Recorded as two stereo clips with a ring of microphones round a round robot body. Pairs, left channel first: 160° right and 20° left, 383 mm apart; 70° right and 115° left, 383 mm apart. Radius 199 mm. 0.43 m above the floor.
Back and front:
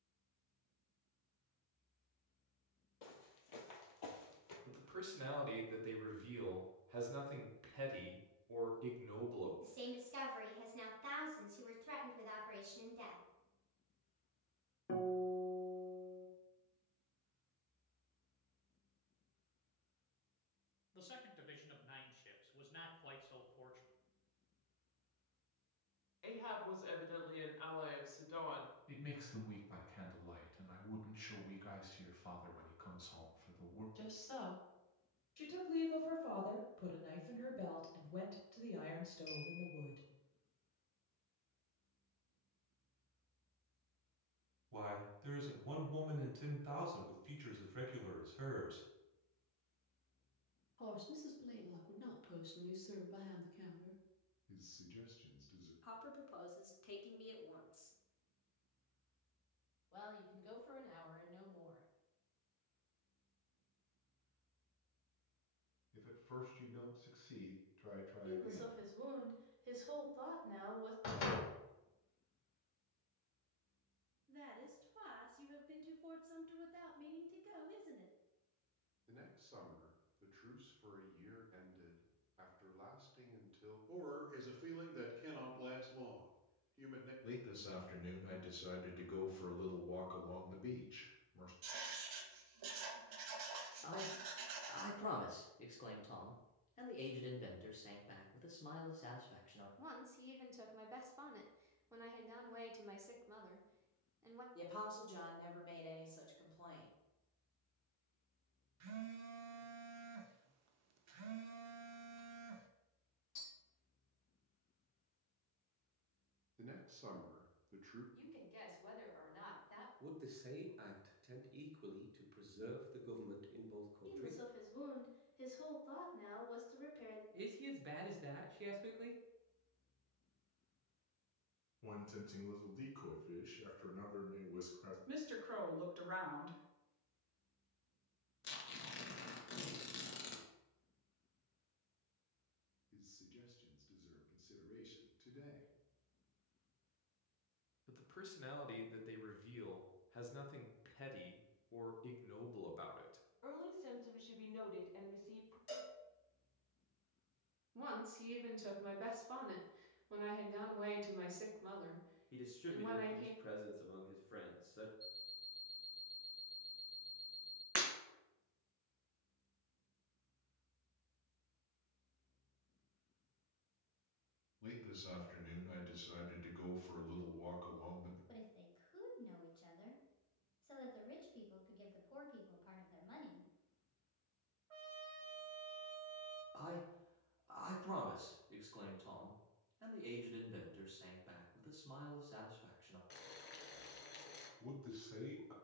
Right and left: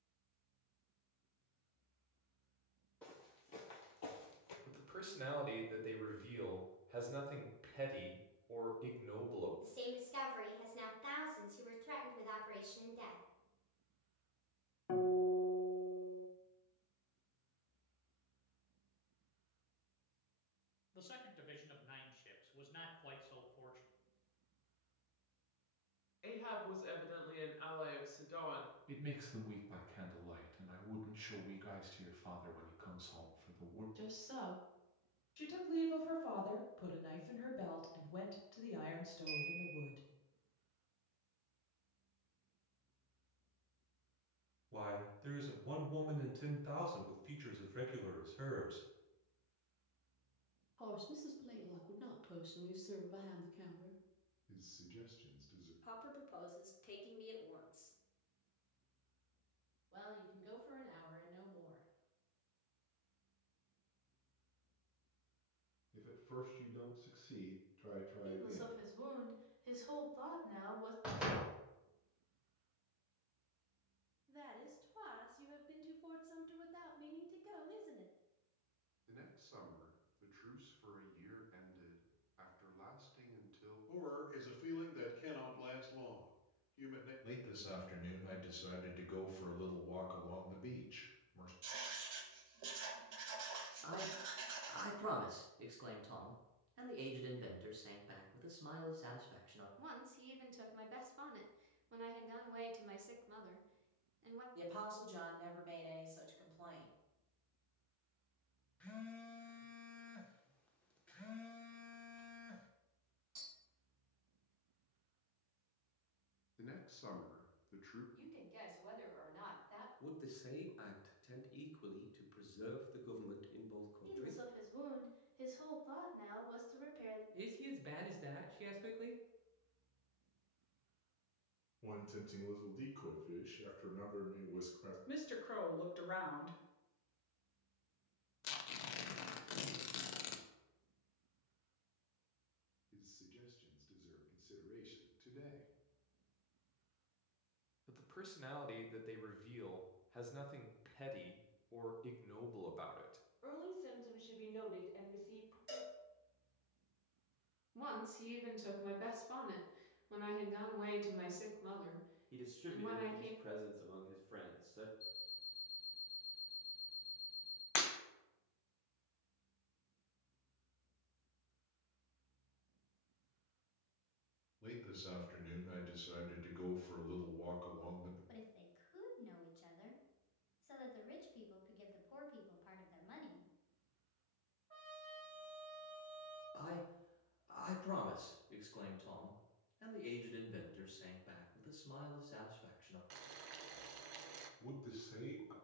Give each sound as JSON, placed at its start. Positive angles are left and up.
{"t": 3.0, "sound": "footsteps", "azimuth_deg": -155, "distance_m": 1.1}
{"t": 4.7, "sound": "a man speaking", "azimuth_deg": 45, "distance_m": 1.5}
{"t": 9.6, "sound": "a woman speaking", "azimuth_deg": 40, "distance_m": 1.6}
{"t": 14.9, "sound": "a guitar", "azimuth_deg": -100, "distance_m": 0.9}
{"t": 20.9, "sound": "a man speaking", "azimuth_deg": -115, "distance_m": 0.9}
{"t": 26.2, "sound": "a woman speaking", "azimuth_deg": -130, "distance_m": 1.4}
{"t": 28.9, "sound": "a man speaking", "azimuth_deg": 135, "distance_m": 2.0}
{"t": 34.0, "sound": "a woman speaking", "azimuth_deg": 170, "distance_m": 1.8}
{"t": 35.4, "sound": "a woman speaking", "azimuth_deg": -90, "distance_m": 1.2}
{"t": 39.3, "sound": "a clink", "azimuth_deg": 160, "distance_m": 2.5}
{"t": 44.7, "sound": "a man speaking", "azimuth_deg": 55, "distance_m": 1.8}
{"t": 50.8, "sound": "a woman speaking", "azimuth_deg": -165, "distance_m": 1.4}
{"t": 54.5, "sound": "a man speaking", "azimuth_deg": -140, "distance_m": 1.9}
{"t": 55.8, "sound": "a woman speaking", "azimuth_deg": -130, "distance_m": 1.1}
{"t": 59.9, "sound": "a woman speaking", "azimuth_deg": 165, "distance_m": 1.9}
{"t": 65.9, "sound": "a man speaking", "azimuth_deg": -140, "distance_m": 1.8}
{"t": 68.2, "sound": "a woman speaking", "azimuth_deg": 80, "distance_m": 1.4}
{"t": 71.0, "sound": "a door slam", "azimuth_deg": -160, "distance_m": 1.3}
{"t": 74.3, "sound": "a woman speaking", "azimuth_deg": 50, "distance_m": 0.8}
{"t": 79.1, "sound": "a man speaking", "azimuth_deg": 95, "distance_m": 1.4}
{"t": 83.9, "sound": "a man speaking", "azimuth_deg": -55, "distance_m": 1.1}
{"t": 87.2, "sound": "a man speaking", "azimuth_deg": -105, "distance_m": 1.2}
{"t": 91.6, "sound": "writing", "azimuth_deg": 65, "distance_m": 0.7}
{"t": 93.8, "sound": "a man speaking", "azimuth_deg": 140, "distance_m": 0.9}
{"t": 99.8, "sound": "a woman speaking", "azimuth_deg": 100, "distance_m": 0.9}
{"t": 104.5, "sound": "a woman speaking", "azimuth_deg": 130, "distance_m": 1.7}
{"t": 108.8, "sound": "a phone buzzing", "azimuth_deg": 15, "distance_m": 0.6}
{"t": 113.3, "sound": "tapping", "azimuth_deg": 165, "distance_m": 1.8}
{"t": 116.6, "sound": "a man speaking", "azimuth_deg": -35, "distance_m": 0.8}
{"t": 118.1, "sound": "a woman speaking", "azimuth_deg": 150, "distance_m": 2.5}
{"t": 120.0, "sound": "a man speaking", "azimuth_deg": -30, "distance_m": 0.9}
{"t": 124.0, "sound": "a woman speaking", "azimuth_deg": 145, "distance_m": 1.9}
{"t": 127.3, "sound": "a man speaking", "azimuth_deg": 70, "distance_m": 1.0}
{"t": 131.8, "sound": "a man speaking", "azimuth_deg": -135, "distance_m": 2.0}
{"t": 135.1, "sound": "a woman speaking", "azimuth_deg": -15, "distance_m": 1.2}
{"t": 138.4, "sound": "tearing paper", "azimuth_deg": -95, "distance_m": 0.5}
{"t": 142.9, "sound": "a man speaking", "azimuth_deg": -150, "distance_m": 1.4}
{"t": 147.9, "sound": "a man speaking", "azimuth_deg": -155, "distance_m": 0.8}
{"t": 153.4, "sound": "a woman speaking", "azimuth_deg": -145, "distance_m": 1.7}
{"t": 155.7, "sound": "a cowbell", "azimuth_deg": 175, "distance_m": 2.5}
{"t": 157.8, "sound": "a woman speaking", "azimuth_deg": 65, "distance_m": 1.5}
{"t": 162.3, "sound": "a man speaking", "azimuth_deg": 170, "distance_m": 0.9}
{"t": 165.0, "sound": "an alarm clock", "azimuth_deg": -45, "distance_m": 0.5}
{"t": 167.8, "sound": "breaking glass", "azimuth_deg": -50, "distance_m": 1.4}
{"t": 174.6, "sound": "a man speaking", "azimuth_deg": -155, "distance_m": 1.4}
{"t": 178.3, "sound": "a woman speaking", "azimuth_deg": -80, "distance_m": 1.3}
{"t": 184.7, "sound": "a trumpet", "azimuth_deg": 40, "distance_m": 1.1}
{"t": 186.5, "sound": "a man speaking", "azimuth_deg": -45, "distance_m": 1.4}
{"t": 193.1, "sound": "boiling", "azimuth_deg": 140, "distance_m": 0.5}
{"t": 194.6, "sound": "a man speaking", "azimuth_deg": -65, "distance_m": 1.7}